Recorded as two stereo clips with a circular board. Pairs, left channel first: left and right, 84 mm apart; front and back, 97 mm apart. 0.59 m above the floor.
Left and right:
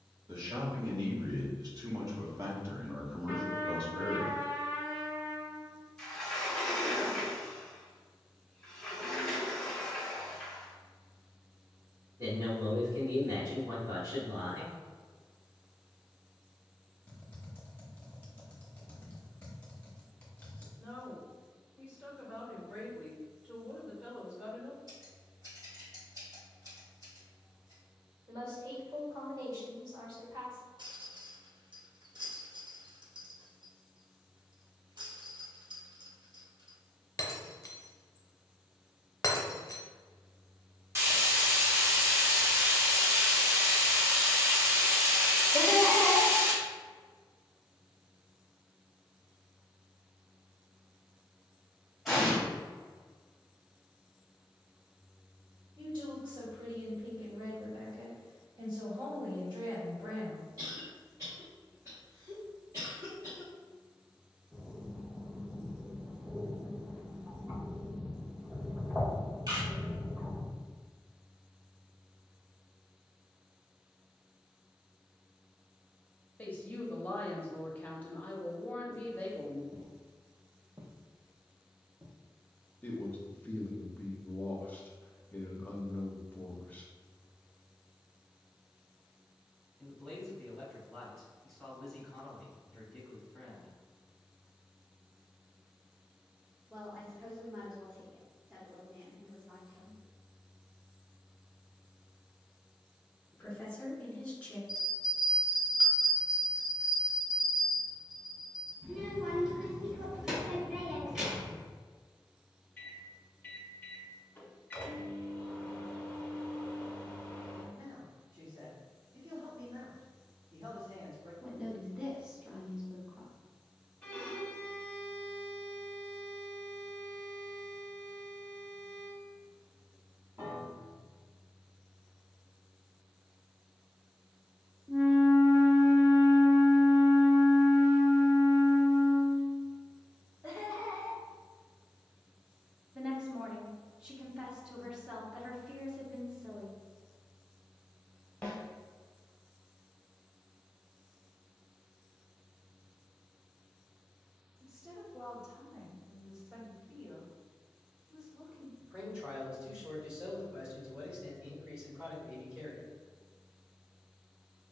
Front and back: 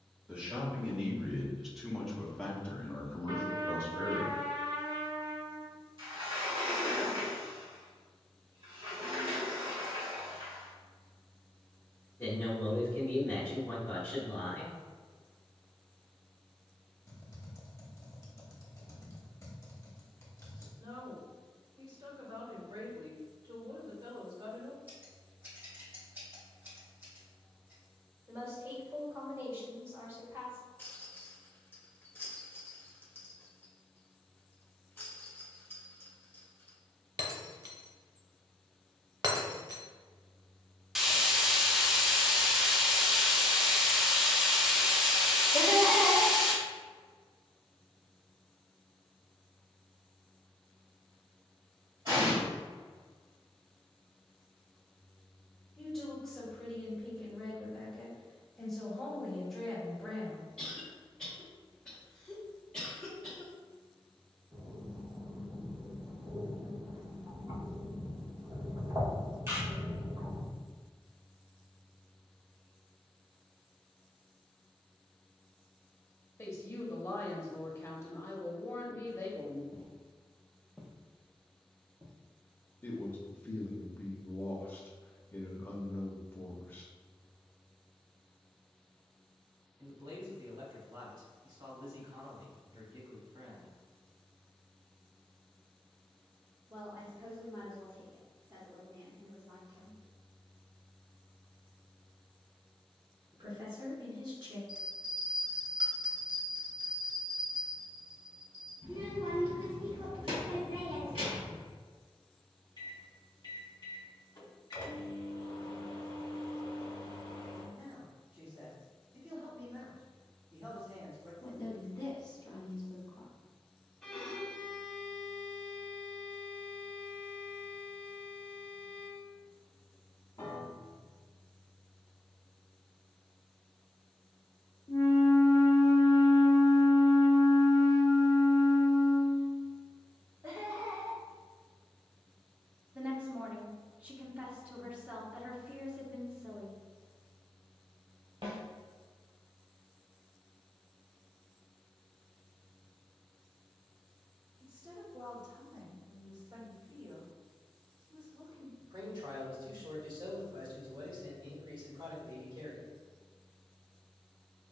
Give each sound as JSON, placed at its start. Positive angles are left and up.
{"t": 0.3, "sound": "a man speaking", "azimuth_deg": -105, "distance_m": 1.7}
{"t": 3.3, "sound": "a trumpet", "azimuth_deg": -145, "distance_m": 0.9}
{"t": 6.0, "sound": "a sliding door", "azimuth_deg": 170, "distance_m": 1.0}
{"t": 12.2, "sound": "a man speaking", "azimuth_deg": -65, "distance_m": 1.8}
{"t": 17.1, "sound": "typing on a keyboard", "azimuth_deg": 30, "distance_m": 0.9}
{"t": 20.8, "sound": "a woman speaking", "azimuth_deg": -165, "distance_m": 1.9}
{"t": 24.9, "sound": "scissors", "azimuth_deg": -120, "distance_m": 2.0}
{"t": 28.3, "sound": "a woman speaking", "azimuth_deg": -120, "distance_m": 1.7}
{"t": 30.8, "sound": "a rattle", "azimuth_deg": -70, "distance_m": 0.5}
{"t": 37.2, "sound": "breaking glass", "azimuth_deg": 135, "distance_m": 0.6}
{"t": 41.0, "sound": "frying", "azimuth_deg": -100, "distance_m": 0.8}
{"t": 45.5, "sound": "laughter", "azimuth_deg": 125, "distance_m": 1.0}
{"t": 52.0, "sound": "an explosion", "azimuth_deg": 180, "distance_m": 1.7}
{"t": 55.8, "sound": "a woman speaking", "azimuth_deg": -85, "distance_m": 1.6}
{"t": 60.6, "sound": "a cough", "azimuth_deg": -80, "distance_m": 1.2}
{"t": 64.5, "sound": "breathing", "azimuth_deg": -145, "distance_m": 1.9}
{"t": 69.5, "sound": "a camera shutter", "azimuth_deg": -120, "distance_m": 1.5}
{"t": 76.4, "sound": "a woman speaking", "azimuth_deg": 35, "distance_m": 0.8}
{"t": 79.7, "sound": "footsteps", "azimuth_deg": -60, "distance_m": 1.0}
{"t": 82.8, "sound": "a man speaking", "azimuth_deg": 45, "distance_m": 0.6}
{"t": 89.8, "sound": "a man speaking", "azimuth_deg": 180, "distance_m": 1.6}
{"t": 96.7, "sound": "a woman speaking", "azimuth_deg": -165, "distance_m": 1.0}
{"t": 103.3, "sound": "a woman speaking", "azimuth_deg": 160, "distance_m": 1.4}
{"t": 104.7, "sound": "a bell", "azimuth_deg": 175, "distance_m": 1.6}
{"t": 108.8, "sound": "a child speaking", "azimuth_deg": -170, "distance_m": 1.3}
{"t": 112.8, "sound": "a microwave", "azimuth_deg": 30, "distance_m": 1.0}
{"t": 117.8, "sound": "a man speaking", "azimuth_deg": -135, "distance_m": 1.3}
{"t": 121.4, "sound": "a woman speaking", "azimuth_deg": -15, "distance_m": 1.0}
{"t": 124.0, "sound": "a violin", "azimuth_deg": 65, "distance_m": 0.9}
{"t": 130.4, "sound": "a piano", "azimuth_deg": -40, "distance_m": 1.3}
{"t": 134.9, "sound": "a flute", "azimuth_deg": -25, "distance_m": 0.7}
{"t": 140.4, "sound": "laughter", "azimuth_deg": -140, "distance_m": 1.5}
{"t": 142.9, "sound": "a woman speaking", "azimuth_deg": -145, "distance_m": 0.8}
{"t": 148.4, "sound": "a snare drum", "azimuth_deg": 160, "distance_m": 1.0}
{"t": 154.6, "sound": "a woman speaking", "azimuth_deg": -165, "distance_m": 1.4}
{"t": 158.8, "sound": "a man speaking", "azimuth_deg": -165, "distance_m": 1.7}